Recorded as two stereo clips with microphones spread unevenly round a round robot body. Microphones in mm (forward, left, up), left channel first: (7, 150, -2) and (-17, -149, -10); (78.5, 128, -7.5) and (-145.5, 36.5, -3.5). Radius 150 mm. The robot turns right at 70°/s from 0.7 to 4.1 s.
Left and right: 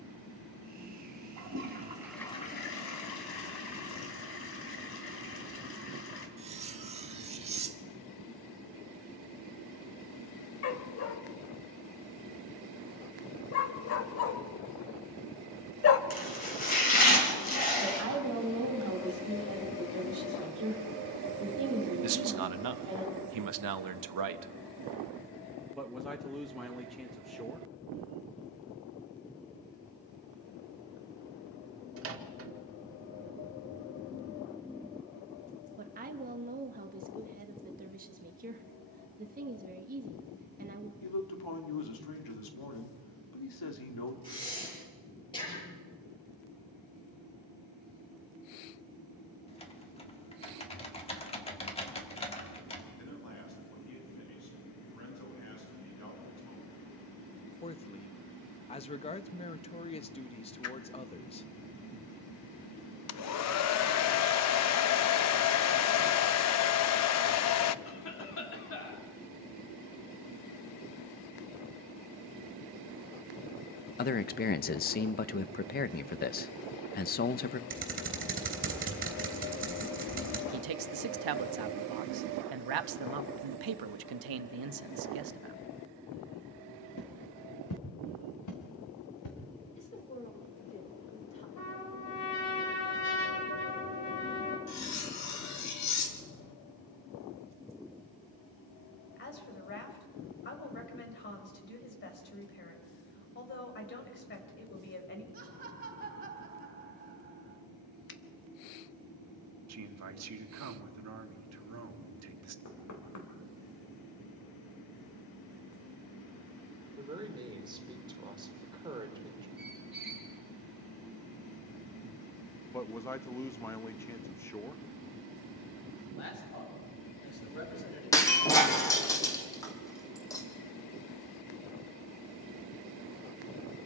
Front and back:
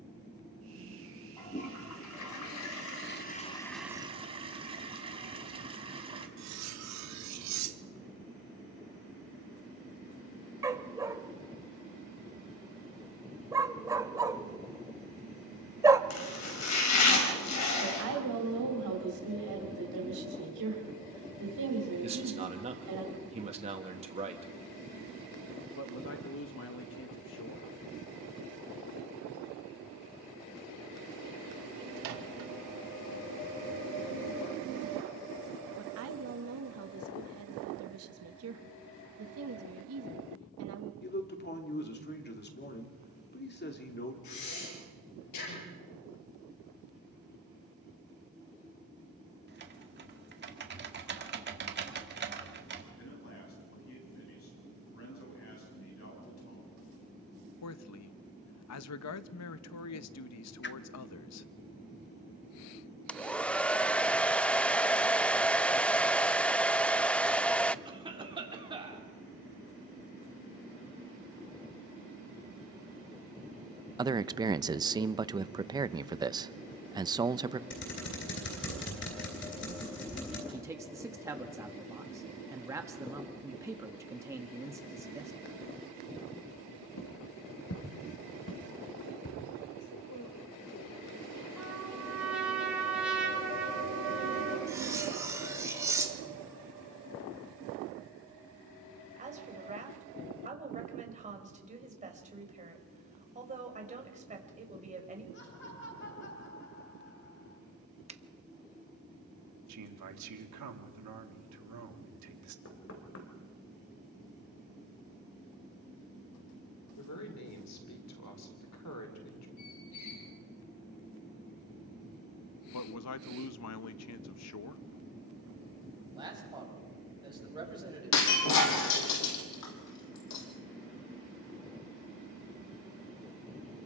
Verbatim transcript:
This was not enough. He must now learn to write. But was I to lose my only chance of shore? But I well know how this good-headed dervish is mature. The thing is very easy, and I will... He looked upon you as a stranger this morning, but he says he knows... Fourthly, as regards meritorious duties towards others. Other experiences seem but to have prepared me for this, as souls have... He takes the six tablets out of the box, and wraps them up in the paper which contained the incense guessed about. As for the raft, I will recommend Hans to do his best to repair it, although I don't expect it will be of any... She invites you to come with an army to Rome and take this... The very names speak to us of the courage and... But was I to lose my only chance of shore? Last puzzle, as the representative...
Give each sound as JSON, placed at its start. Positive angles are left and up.
{"t": 1.4, "sound": "a toilet flushing", "azimuth_deg": -55, "distance_m": 2.5}
{"t": 6.4, "sound": "cutlery clinking", "azimuth_deg": -165, "distance_m": 1.0}
{"t": 10.6, "sound": "a dog barking", "azimuth_deg": 125, "distance_m": 1.2}
{"t": 16.1, "sound": "chopping", "azimuth_deg": 25, "distance_m": 5.0}
{"t": 17.8, "sound": "a woman speaking", "azimuth_deg": -135, "distance_m": 3.0}
{"t": 22.0, "sound": "a man speaking", "azimuth_deg": -90, "distance_m": 1.2}
{"t": 25.8, "sound": "a man speaking", "azimuth_deg": -5, "distance_m": 0.9}
{"t": 32.0, "sound": "a microwave", "azimuth_deg": -140, "distance_m": 1.8}
{"t": 35.8, "sound": "a woman speaking", "azimuth_deg": -150, "distance_m": 1.3}
{"t": 41.0, "sound": "a man speaking", "azimuth_deg": 70, "distance_m": 2.5}
{"t": 44.2, "sound": "breathing", "azimuth_deg": 10, "distance_m": 8.5}
{"t": 49.5, "sound": "typing on a keyboard", "azimuth_deg": 160, "distance_m": 2.0}
{"t": 53.0, "sound": "a man speaking", "azimuth_deg": 50, "distance_m": 8.5}
{"t": 57.6, "sound": "a man speaking", "azimuth_deg": 15, "distance_m": 0.6}
{"t": 60.6, "sound": "a whoosh", "azimuth_deg": 55, "distance_m": 0.9}
{"t": 63.1, "sound": "a hair dryer", "azimuth_deg": 110, "distance_m": 0.6}
{"t": 67.8, "sound": "a cough", "azimuth_deg": 130, "distance_m": 3.5}
{"t": 74.0, "sound": "a man speaking", "azimuth_deg": 135, "distance_m": 0.6}
{"t": 77.7, "sound": "typing on a keyboard", "azimuth_deg": -30, "distance_m": 3.0}
{"t": 80.5, "sound": "a man speaking", "azimuth_deg": -75, "distance_m": 0.8}
{"t": 87.0, "sound": "footsteps", "azimuth_deg": 35, "distance_m": 4.5}
{"t": 89.8, "sound": "a woman speaking", "azimuth_deg": 15, "distance_m": 4.0}
{"t": 91.6, "sound": "a trumpet", "azimuth_deg": 115, "distance_m": 5.0}
{"t": 94.7, "sound": "cutlery clinking", "azimuth_deg": 125, "distance_m": 2.0}
{"t": 99.2, "sound": "a woman speaking", "azimuth_deg": 140, "distance_m": 4.0}
{"t": 105.3, "sound": "laughter", "azimuth_deg": -30, "distance_m": 3.0}
{"t": 108.1, "sound": "a finger snap", "azimuth_deg": 140, "distance_m": 1.1}
{"t": 109.7, "sound": "a man speaking", "azimuth_deg": -130, "distance_m": 1.7}
{"t": 112.7, "sound": "knocking", "azimuth_deg": 50, "distance_m": 3.0}
{"t": 117.0, "sound": "a man speaking", "azimuth_deg": -20, "distance_m": 2.5}
{"t": 119.6, "sound": "a squeak", "azimuth_deg": -5, "distance_m": 6.0}
{"t": 122.7, "sound": "a man speaking", "azimuth_deg": 5, "distance_m": 0.5}
{"t": 126.1, "sound": "a man speaking", "azimuth_deg": 130, "distance_m": 7.0}
{"t": 128.1, "sound": "breaking glass", "azimuth_deg": 5, "distance_m": 3.0}